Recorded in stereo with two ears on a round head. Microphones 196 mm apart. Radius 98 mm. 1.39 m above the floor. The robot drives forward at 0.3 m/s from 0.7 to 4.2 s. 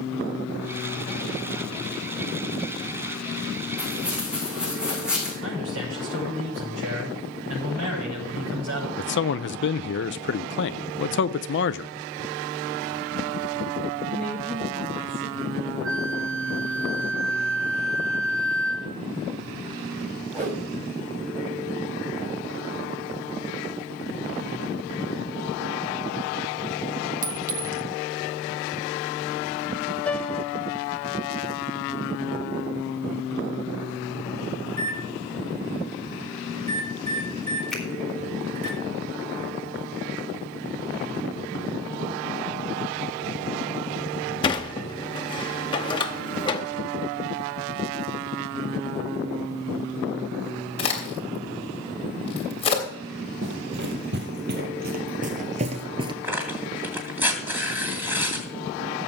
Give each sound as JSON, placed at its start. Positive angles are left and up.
{"t": 3.8, "sound": "footsteps", "side_deg": -5, "distance_m": 7.0}
{"t": 5.4, "sound": "a man speaking", "side_deg": -90, "distance_m": 6.0}
{"t": 9.0, "sound": "a man speaking", "side_deg": 60, "distance_m": 0.7}
{"t": 14.1, "sound": "a woman speaking", "side_deg": -30, "distance_m": 1.8}
{"t": 15.8, "sound": "a flute", "side_deg": -45, "distance_m": 3.0}
{"t": 20.3, "sound": "a whoosh", "side_deg": -35, "distance_m": 4.5}
{"t": 27.2, "sound": "a clink", "side_deg": -40, "distance_m": 1.1}
{"t": 30.1, "sound": "a piano", "side_deg": 5, "distance_m": 0.7}
{"t": 34.6, "sound": "a microwave", "side_deg": -30, "distance_m": 3.0}
{"t": 37.7, "sound": "a finger snap", "side_deg": 0, "distance_m": 3.0}
{"t": 44.4, "sound": "a sliding door", "side_deg": 25, "distance_m": 1.0}
{"t": 50.8, "sound": "a crack", "side_deg": 30, "distance_m": 3.0}
{"t": 53.4, "sound": "running footsteps", "side_deg": -60, "distance_m": 2.5}
{"t": 56.2, "sound": "tearing paper", "side_deg": -10, "distance_m": 2.5}